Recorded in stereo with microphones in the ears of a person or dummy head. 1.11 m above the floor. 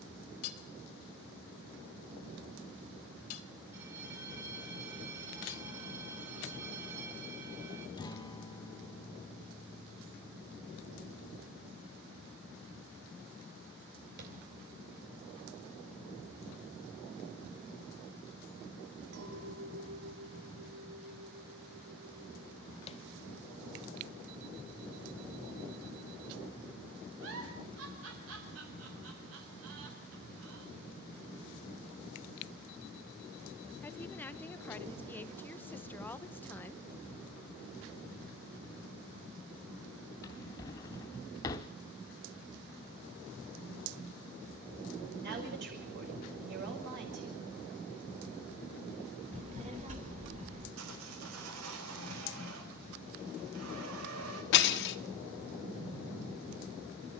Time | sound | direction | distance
0.4 | hammering | 85° left | 1.6 m
3.7 | a bell | 20° right (ahead or behind) | 1.0 m
8.0 | a guitar | 20° left (ahead or behind) | 1.7 m
14.2 | tapping | 50° right (ahead or behind) | 2.5 m
19.1 | a clink | 75° right (ahead or behind) | 2.5 m
22.9 | tapping | 25° left (ahead or behind) | 0.7 m
27.2 | a giggle | 85° right | 6.5 m
33.8 | a woman speaking | 15° left (ahead or behind) | 0.9 m
40.2 | a drawer | 10° left (ahead or behind) | 0.7 m
45.2 | a woman speaking | 60° right (ahead or behind) | 5 m
49.3 | a child speaking | 40° right (ahead or behind) | 3 m
50.8 | sawing | 85° right | 6 m
54.5 | breaking glass | 70° left (ahead or behind) | 1.5 m